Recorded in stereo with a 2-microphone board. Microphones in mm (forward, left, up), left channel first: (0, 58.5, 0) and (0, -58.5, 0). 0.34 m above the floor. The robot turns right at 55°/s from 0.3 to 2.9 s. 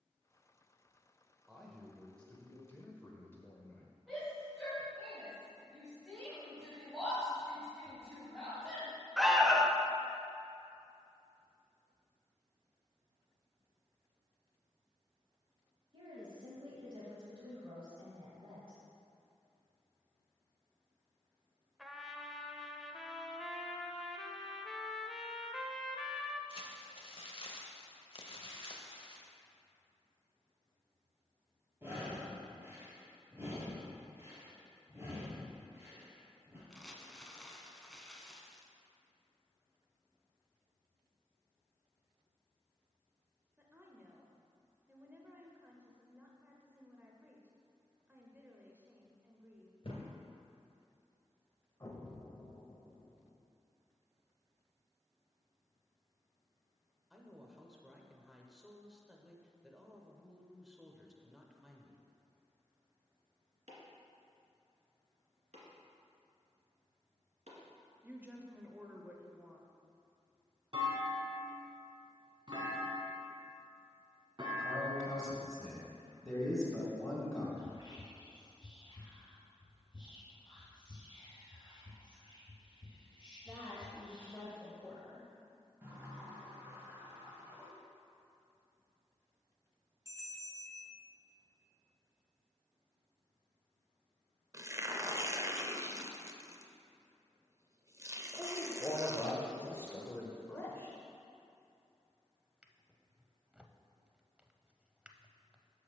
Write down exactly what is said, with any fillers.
I hear words to cook dinner for him tomorrow night. Mister Penis, you seem to be watching things too much. Here it is simply the difference between gross and net legs. Where I can hide so snugly that all the Hulu soldiers cannot find me. You gentlemen order what you want. Carl Cousins said, there is but one God. That is medical order.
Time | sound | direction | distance
1.5 | a man speaking | 5° right (ahead or behind) | 1.0 m
4.1 | a shout | 5° right (ahead or behind) | 2.5 m
9.2 | an alarm | centre (ahead or behind) | 0.5 m
15.9 | a woman speaking | 50° right (ahead or behind) | 1.8 m
21.8 | a trumpet | centre (ahead or behind) | 0.6 m
26.5 | crumpling | 50° left (ahead or behind) | 0.8 m
31.8 | breathing | 20° right (ahead or behind) | 2.5 m
36.7 | crumpling | 5° left (ahead or behind) | 0.8 m
43.6 | a woman speaking | 15° right (ahead or behind) | 0.9 m
49.8 | a thud | 50° left (ahead or behind) | 1.9 m
51.8 | an explosion | 30° left (ahead or behind) | 0.9 m
57.1 | a woman speaking | 5° right (ahead or behind) | 0.9 m
63.7 | chopping | 80° right | 2.0 m
68.0 | a woman speaking | 15° right (ahead or behind) | 0.9 m
70.7 | a clunk | 45° right (ahead or behind) | 1.8 m
74.6 | a man speaking | 25° left (ahead or behind) | 1.5 m
77.6 | whispering | 45° left (ahead or behind) | 2.0 m
83.5 | a woman speaking | 15° left (ahead or behind) | 1.3 m
85.8 | a sliding door | 20° right (ahead or behind) | 1.9 m
90.0 | a bell | 30° left (ahead or behind) | 1.1 m
94.5 | tearing paper | 25° right (ahead or behind) | 0.5 m
98.3 | a man speaking | 20° left (ahead or behind) | 0.9 m
102.6 | a drawer | 10° right (ahead or behind) | 0.5 m